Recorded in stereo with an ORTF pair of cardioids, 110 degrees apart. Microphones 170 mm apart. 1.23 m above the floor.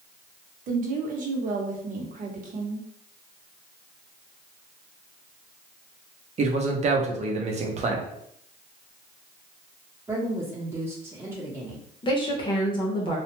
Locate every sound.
0.7 s a woman speaking: 50° right, 0.9 m
6.4 s a man speaking: 40° right, 0.8 m
10.1 s a woman speaking: 15° right, 0.9 m
12.0 s a woman speaking: 25° left, 0.8 m